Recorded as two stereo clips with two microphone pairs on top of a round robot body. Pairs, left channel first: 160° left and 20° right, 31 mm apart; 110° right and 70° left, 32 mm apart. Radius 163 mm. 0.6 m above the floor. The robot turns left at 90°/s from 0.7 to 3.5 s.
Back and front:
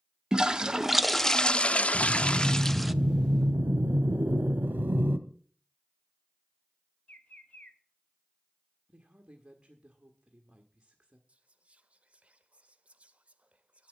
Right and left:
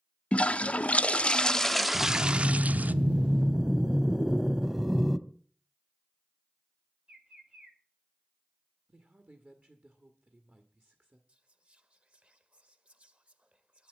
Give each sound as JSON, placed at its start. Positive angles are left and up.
{"t": 0.3, "sound": "a toilet flushing", "azimuth_deg": -85, "distance_m": 0.6}
{"t": 1.9, "sound": "breathing", "azimuth_deg": 130, "distance_m": 0.7}
{"t": 7.1, "sound": "a bird", "azimuth_deg": 135, "distance_m": 1.6}
{"t": 8.9, "sound": "a woman speaking", "azimuth_deg": 45, "distance_m": 1.5}
{"t": 11.3, "sound": "whispering", "azimuth_deg": 25, "distance_m": 1.1}